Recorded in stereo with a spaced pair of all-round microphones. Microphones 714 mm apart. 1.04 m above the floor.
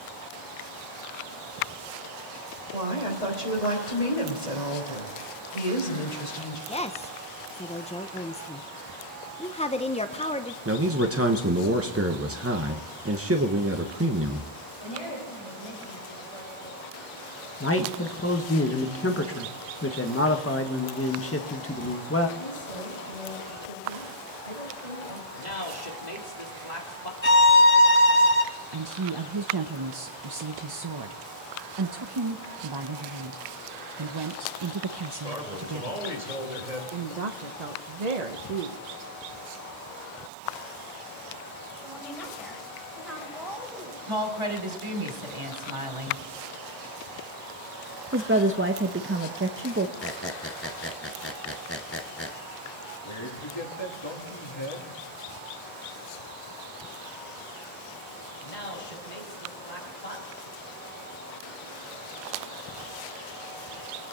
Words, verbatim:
Why, I thought you would like to meet him, said Oliver. He is an interesting gentleman. Yes, said Ojo earnestly. You have it in your power to... Now these were times when the war spirit was high, and chivalry at a premium. Night had closed in, and the temperature, which had modified when the wind shifted to the northwest. Now, shipmates, this black spot. And he of his gentleness received his sword, and took him by the hand, and went into the castle together. And the doctor felt very pleased. Small credit is due me, said Anne, smiling. His brother's wife had become objectionable. Where did you get that donkey's head? Now should make some black fun.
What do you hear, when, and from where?
2.7 s a woman speaking: 60° left (ahead or behind), 3.5 m
6.7 s a woman speaking: 10° left (ahead or behind), 0.6 m
10.7 s a man speaking: 20° right (ahead or behind), 1.0 m
14.8 s a woman speaking: 45° left (ahead or behind), 5 m
17.6 s a man speaking: 20° left (ahead or behind), 1.3 m
22.4 s a woman speaking: 70° left (ahead or behind), 6 m
25.4 s a man speaking: 75° left (ahead or behind), 2.5 m
27.2 s a violin: 15° right (ahead or behind), 3 m
28.7 s a woman speaking: 35° right (ahead or behind), 0.7 m
35.1 s a man speaking: 85° left, 3.5 m
36.9 s a woman speaking: 65° right (ahead or behind), 1.0 m
41.8 s a woman speaking: centre (ahead or behind), 4.5 m
44.1 s a woman speaking: 40° right (ahead or behind), 2.5 m
48.1 s a woman speaking: 20° right (ahead or behind), 0.6 m
50.0 s a squeak: 20° left (ahead or behind), 1.1 m
53.0 s a man speaking: 35° left (ahead or behind), 2.5 m
58.4 s a man speaking: 70° left (ahead or behind), 5 m